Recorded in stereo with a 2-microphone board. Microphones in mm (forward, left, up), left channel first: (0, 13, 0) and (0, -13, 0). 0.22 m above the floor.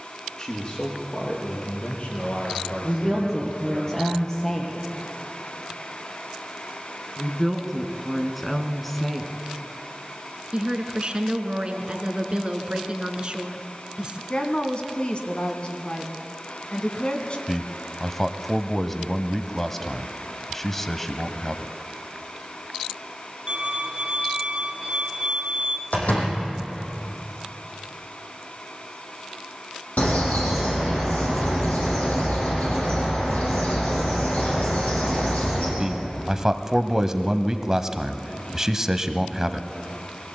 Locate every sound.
0.4 s a man speaking: 40° left (ahead or behind), 4.5 m; by 3.8 s 65° left (ahead or behind), 7.5 m
2.8 s a woman speaking: 20° left (ahead or behind), 5.5 m
7.2 s a woman speaking: 5° left (ahead or behind), 2 m
10.5 s a woman speaking: 40° right (ahead or behind), 2 m
14.3 s a woman speaking: 45° left (ahead or behind), 1.9 m
17.5 s a man speaking: 10° left (ahead or behind), 1.0 m
23.5 s a violin: 30° right (ahead or behind), 1.5 m
25.9 s a door slam: 80° left, 5.5 m
30.0 s a bird: 70° left (ahead or behind), 6.5 m
35.8 s a man speaking: 20° right (ahead or behind), 1.0 m